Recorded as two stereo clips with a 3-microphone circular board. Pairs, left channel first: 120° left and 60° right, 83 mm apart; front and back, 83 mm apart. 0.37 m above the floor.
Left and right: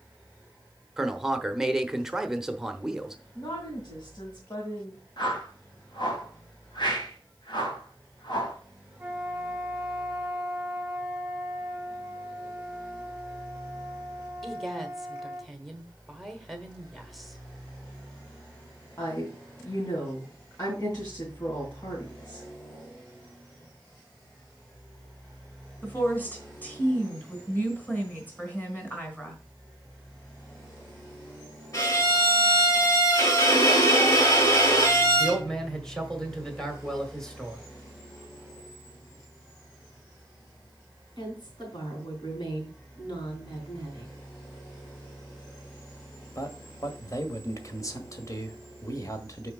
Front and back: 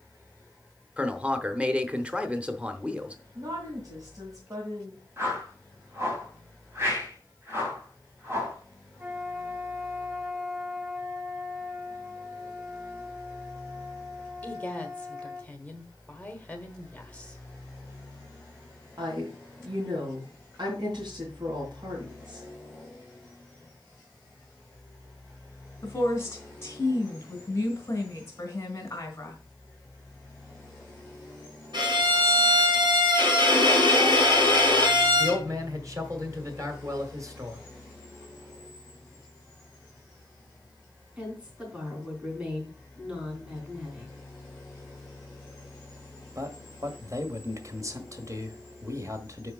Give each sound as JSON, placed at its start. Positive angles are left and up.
{"t": 1.0, "sound": "a man speaking", "azimuth_deg": -135, "distance_m": 0.8}
{"t": 3.4, "sound": "a woman speaking", "azimuth_deg": 145, "distance_m": 2.5}
{"t": 5.2, "sound": "a whoosh", "azimuth_deg": 125, "distance_m": 2.5}
{"t": 9.0, "sound": "a flute", "azimuth_deg": -140, "distance_m": 2.0}
{"t": 14.4, "sound": "a woman speaking", "azimuth_deg": 30, "distance_m": 1.2}
{"t": 19.0, "sound": "a woman speaking", "azimuth_deg": 160, "distance_m": 3.0}
{"t": 25.8, "sound": "a woman speaking", "azimuth_deg": 55, "distance_m": 3.0}
{"t": 31.7, "sound": "a violin", "azimuth_deg": 165, "distance_m": 3.5}
{"t": 35.2, "sound": "a man speaking", "azimuth_deg": -160, "distance_m": 1.9}
{"t": 41.2, "sound": "a woman speaking", "azimuth_deg": 105, "distance_m": 4.0}
{"t": 46.4, "sound": "a man speaking", "azimuth_deg": 150, "distance_m": 1.3}